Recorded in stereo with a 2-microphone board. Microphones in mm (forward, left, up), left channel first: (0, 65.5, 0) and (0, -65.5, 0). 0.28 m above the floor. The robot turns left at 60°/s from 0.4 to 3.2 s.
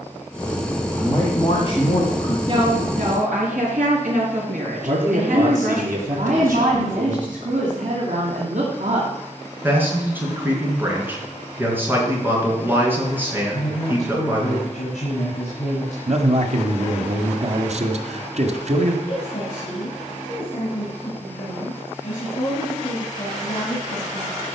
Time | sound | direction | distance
1.0 | a man speaking | 165° left | 2.0 m
2.5 | a woman speaking | 35° right | 4.5 m
4.8 | a man speaking | 80° right | 4.5 m
6.2 | a woman speaking | 70° right (ahead or behind) | 2.5 m
9.6 | a man speaking | 15° right (ahead or behind) | 4 m
13.5 | a woman speaking | 55° left (ahead or behind) | 5.5 m
16.1 | a man speaking | 55° right (ahead or behind) | 1.6 m
19.1 | a woman speaking | 55° left (ahead or behind) | 5.5 m